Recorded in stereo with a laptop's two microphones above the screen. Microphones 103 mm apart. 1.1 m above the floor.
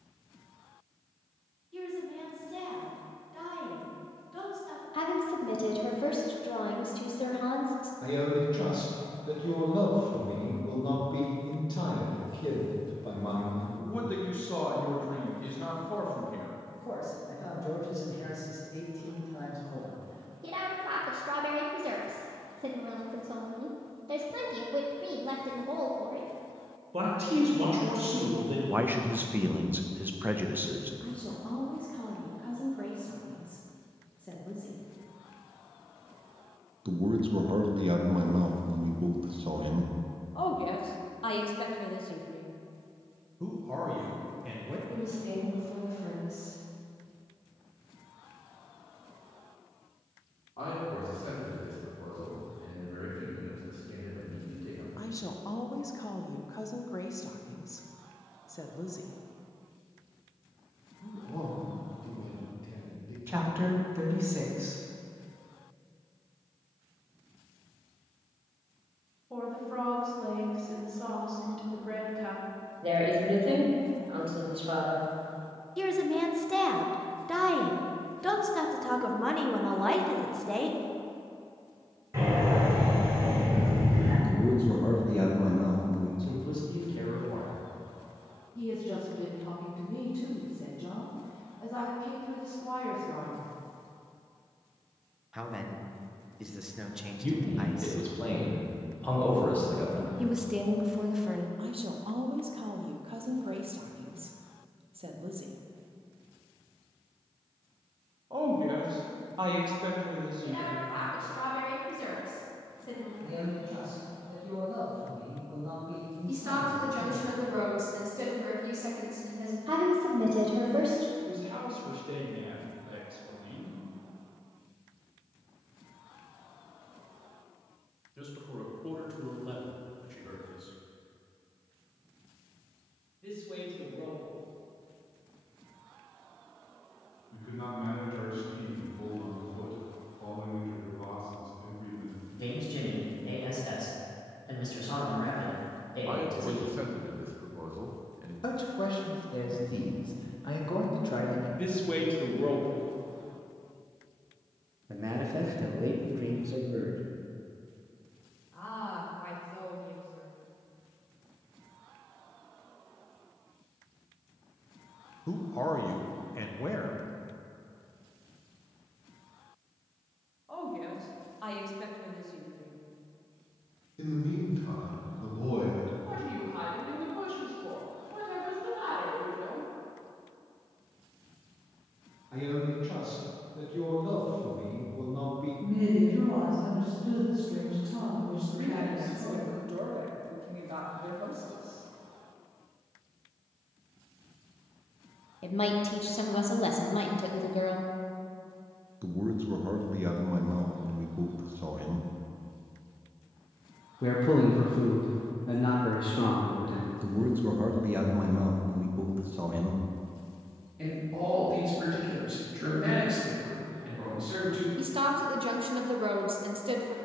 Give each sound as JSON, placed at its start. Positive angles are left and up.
{"t": 1.7, "sound": "a woman speaking", "side_deg": 0, "distance_m": 1.7}
{"t": 4.9, "sound": "a woman speaking", "side_deg": 60, "distance_m": 0.8}
{"t": 8.0, "sound": "a man speaking", "side_deg": 45, "distance_m": 1.4}
{"t": 13.8, "sound": "a man speaking", "side_deg": 20, "distance_m": 1.5}
{"t": 16.7, "sound": "a man speaking", "side_deg": 30, "distance_m": 0.9}
{"t": 20.4, "sound": "a woman speaking", "side_deg": -45, "distance_m": 0.7}
{"t": 26.9, "sound": "a man speaking", "side_deg": -85, "distance_m": 1.0}
{"t": 28.7, "sound": "a man speaking", "side_deg": -20, "distance_m": 0.5}
{"t": 31.0, "sound": "a woman speaking", "side_deg": 15, "distance_m": 0.9}
{"t": 36.9, "sound": "a man speaking", "side_deg": -60, "distance_m": 0.6}
{"t": 40.4, "sound": "a woman speaking", "side_deg": 60, "distance_m": 0.7}
{"t": 43.4, "sound": "a man speaking", "side_deg": -5, "distance_m": 0.7}
{"t": 44.9, "sound": "a woman speaking", "side_deg": 25, "distance_m": 1.6}
{"t": 50.6, "sound": "a man speaking", "side_deg": 85, "distance_m": 2.5}
{"t": 55.0, "sound": "a woman speaking", "side_deg": 30, "distance_m": 0.6}
{"t": 61.0, "sound": "a man speaking", "side_deg": 45, "distance_m": 1.2}
{"t": 63.3, "sound": "a woman speaking", "side_deg": -25, "distance_m": 1.5}
{"t": 69.3, "sound": "a woman speaking", "side_deg": 5, "distance_m": 1.2}
{"t": 72.8, "sound": "a woman speaking", "side_deg": -60, "distance_m": 1.1}
{"t": 75.8, "sound": "a woman speaking", "side_deg": 5, "distance_m": 0.6}
{"t": 82.1, "sound": "breathing", "side_deg": -25, "distance_m": 2.5}
{"t": 84.2, "sound": "a man speaking", "side_deg": 20, "distance_m": 0.8}
{"t": 86.2, "sound": "a man speaking", "side_deg": 50, "distance_m": 1.3}
{"t": 88.5, "sound": "a woman speaking", "side_deg": 30, "distance_m": 1.5}
{"t": 95.3, "sound": "a man speaking", "side_deg": -5, "distance_m": 0.5}
{"t": 97.2, "sound": "a man speaking", "side_deg": 15, "distance_m": 1.0}
{"t": 100.2, "sound": "a woman speaking", "side_deg": -5, "distance_m": 0.9}
{"t": 101.6, "sound": "a woman speaking", "side_deg": -65, "distance_m": 0.6}
{"t": 108.3, "sound": "a woman speaking", "side_deg": -45, "distance_m": 0.9}
{"t": 110.4, "sound": "a woman speaking", "side_deg": 50, "distance_m": 2.0}
{"t": 113.2, "sound": "a man speaking", "side_deg": -50, "distance_m": 1.7}
{"t": 116.3, "sound": "a woman speaking", "side_deg": -30, "distance_m": 1.8}
{"t": 119.7, "sound": "a woman speaking", "side_deg": -45, "distance_m": 0.6}
{"t": 121.2, "sound": "a man speaking", "side_deg": -60, "distance_m": 1.2}
{"t": 128.2, "sound": "a man speaking", "side_deg": -5, "distance_m": 1.1}
{"t": 133.2, "sound": "a man speaking", "side_deg": 15, "distance_m": 1.6}
{"t": 137.3, "sound": "a man speaking", "side_deg": 55, "distance_m": 2.0}
{"t": 142.4, "sound": "a man speaking", "side_deg": 40, "distance_m": 1.6}
{"t": 146.1, "sound": "a man speaking", "side_deg": -20, "distance_m": 0.6}
{"t": 148.4, "sound": "a man speaking", "side_deg": 45, "distance_m": 1.1}
{"t": 151.6, "sound": "a man speaking", "side_deg": 15, "distance_m": 0.7}
{"t": 154.9, "sound": "a man speaking", "side_deg": -35, "distance_m": 0.9}
{"t": 158.5, "sound": "a woman speaking", "side_deg": 20, "distance_m": 1.8}
{"t": 165.3, "sound": "a man speaking", "side_deg": 25, "distance_m": 0.5}
{"t": 170.5, "sound": "a woman speaking", "side_deg": 0, "distance_m": 1.2}
{"t": 174.0, "sound": "a man speaking", "side_deg": 70, "distance_m": 1.9}
{"t": 176.1, "sound": "a woman speaking", "side_deg": -25, "distance_m": 1.4}
{"t": 182.3, "sound": "a man speaking", "side_deg": 0, "distance_m": 1.6}
{"t": 185.6, "sound": "a woman speaking", "side_deg": -5, "distance_m": 1.8}
{"t": 188.5, "sound": "a woman speaking", "side_deg": -75, "distance_m": 0.7}
{"t": 195.4, "sound": "a woman speaking", "side_deg": 80, "distance_m": 0.6}
{"t": 199.0, "sound": "a man speaking", "side_deg": -20, "distance_m": 0.5}
{"t": 204.0, "sound": "a man speaking", "side_deg": 50, "distance_m": 0.7}
{"t": 207.0, "sound": "a man speaking", "side_deg": -20, "distance_m": 0.6}
{"t": 210.8, "sound": "a man speaking", "side_deg": -10, "distance_m": 2.0}
{"t": 214.8, "sound": "a woman speaking", "side_deg": -60, "distance_m": 0.6}